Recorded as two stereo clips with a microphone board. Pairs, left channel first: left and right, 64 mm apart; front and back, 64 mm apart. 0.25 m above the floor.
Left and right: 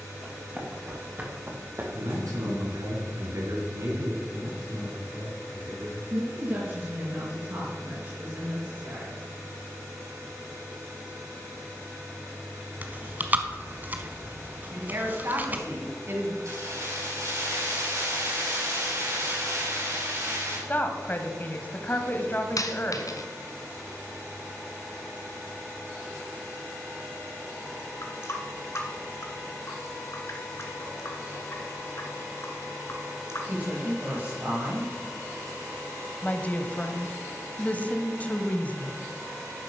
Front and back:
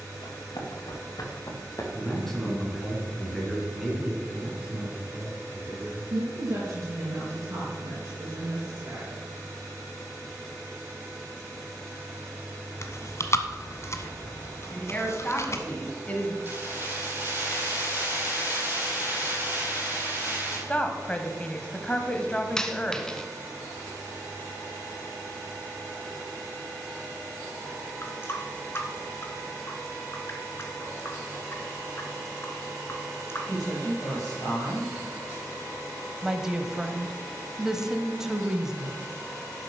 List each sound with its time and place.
0.2 s running footsteps: 15° right, 4 m; by 1.8 s 40° right, 3 m
1.9 s a man speaking: 85° right, 3.5 m
4.3 s a man speaking: 135° right, 4.5 m
6.1 s a woman speaking: 135° right, 3.5 m
12.8 s chewing: 35° right, 1.1 m
14.7 s a man speaking: 55° right, 2.5 m
16.4 s keys jangling: 120° right, 5.5 m
20.7 s a woman speaking: 60° left, 1.3 m
22.6 s a dropped coin: 80° left, 1.0 m
28.0 s a running tap: 50° left, 1.8 m
33.5 s a woman speaking: 30° right, 4.5 m
36.2 s a woman speaking: 110° left, 1.0 m